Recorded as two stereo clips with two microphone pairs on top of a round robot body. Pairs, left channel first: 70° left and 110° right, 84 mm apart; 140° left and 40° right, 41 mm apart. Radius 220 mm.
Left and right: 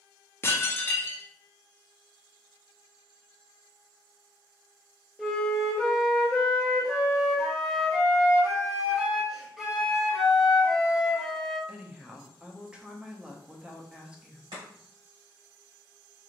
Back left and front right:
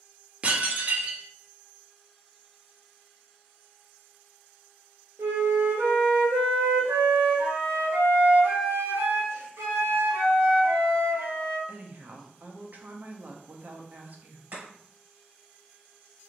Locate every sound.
0.4 s dishes clattering: 15° left, 0.9 m
5.2 s a flute: 25° right, 0.7 m
11.7 s a woman speaking: 40° right, 1.1 m
14.5 s chopping: 90° right, 2 m